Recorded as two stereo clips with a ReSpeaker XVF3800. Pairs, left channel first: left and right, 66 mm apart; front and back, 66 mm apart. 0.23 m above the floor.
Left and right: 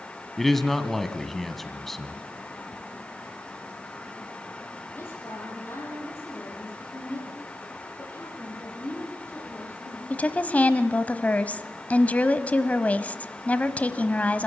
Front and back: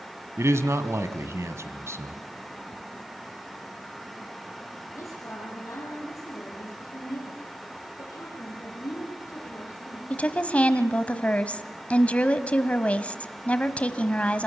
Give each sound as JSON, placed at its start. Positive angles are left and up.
{"t": 0.4, "sound": "a man speaking", "azimuth_deg": 175, "distance_m": 1.5}
{"t": 4.9, "sound": "a woman speaking", "azimuth_deg": 35, "distance_m": 6.0}
{"t": 10.1, "sound": "a woman speaking", "azimuth_deg": 45, "distance_m": 1.1}